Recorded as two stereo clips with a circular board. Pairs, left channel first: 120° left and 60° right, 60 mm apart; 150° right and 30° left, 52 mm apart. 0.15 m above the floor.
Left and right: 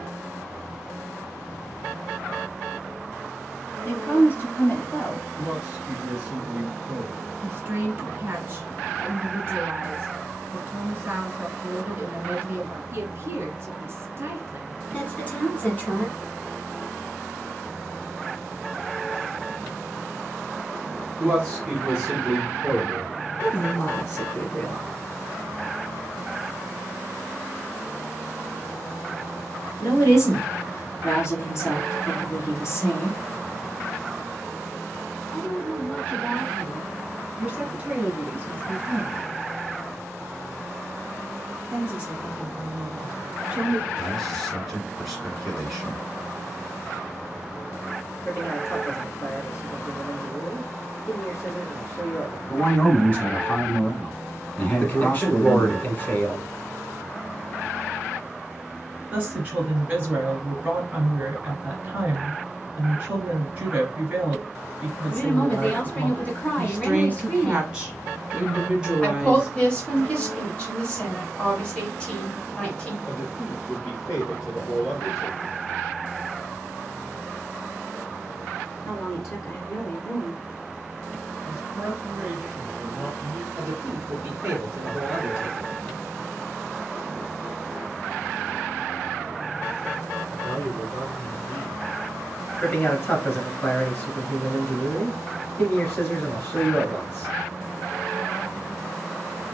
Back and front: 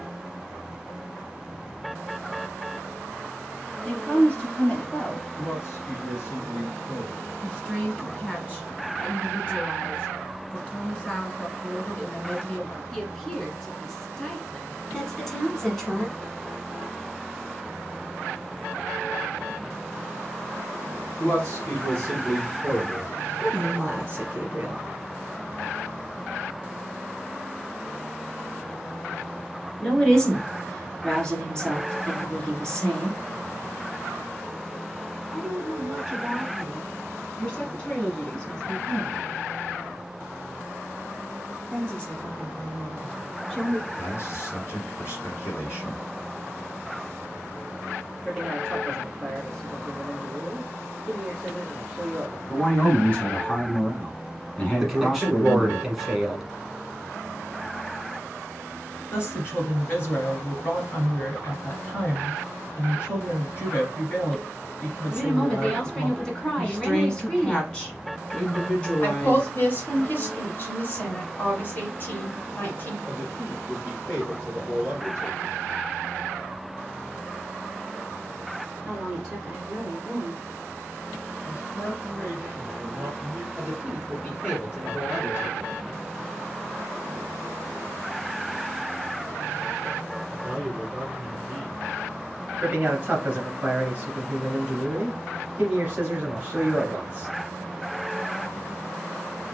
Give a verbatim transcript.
They promised to come at twelve. What is this simply called? The stream to catch, individualized. The tone sounds that floated in a medley of rock. He appeared to be stifling. That's the Townsend truck. To us, it was simply horrible. What do you mean, simply real? No, it isn't. Rousing himself to think it would be the same. I don't know much about you. Your secretarial duties must be home. Benzie said nothing for a moment. Show me. That's subject for speculation. Pretty high top of my class. Give me your ticket and I'll show you over. The Wyomings had a high morale and had the connection roared and failed. Thus the children of Israel were brought under at that time, and the children of Judah prevailed because Wait they a moment, the offspring of the cry and ran to catch, individualized. I quote this from his speech in the Senate, August eighteenth, nineteen. A defeat would be fatal to the whole undertaking. How long it took, I really don't. His preparations were not new. A defeat would be fatal to the whole undertaking. A valuable document indeed. Ripping out a tuck doesn't require any superhuman ingenuity. Give me your scissors and I'll show you at once.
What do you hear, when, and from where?
3.9 s a woman speaking: 155° left, 1.5 m
5.4 s a man speaking: 120° right, 2 m
7.4 s a woman speaking: 100° right, 1.6 m
12.9 s a woman speaking: 80° right, 1.9 m
14.9 s a woman speaking: 130° left, 1.3 m
21.2 s a man speaking: 130° right, 1.7 m
23.4 s a woman speaking: 75° left, 2 m
29.8 s a woman speaking: 135° left, 1.7 m
35.3 s a woman speaking: 100° left, 1.1 m
37.4 s a woman speaking: 95° right, 1.7 m
41.7 s a woman speaking: 105° right, 1.1 m
44.0 s a man speaking: 145° right, 2.5 m
48.2 s a man speaking: 135° left, 1.6 m
52.5 s a man speaking: 165° left, 1.1 m
54.8 s a man speaking: 105° left, 1.2 m
59.1 s a woman speaking: 120° right, 2 m
65.1 s a woman speaking: 145° left, 1.1 m
66.6 s a woman speaking: 110° right, 1.4 m
69.0 s a woman speaking: 175° right, 1.9 m
73.0 s a man speaking: 115° left, 2 m
78.8 s a woman speaking: 95° left, 2 m
81.5 s a man speaking: 130° right, 2.5 m
83.5 s a man speaking: 125° right, 1.9 m
90.3 s a man speaking: 70° left, 2 m
92.6 s a man speaking: 80° left, 1.9 m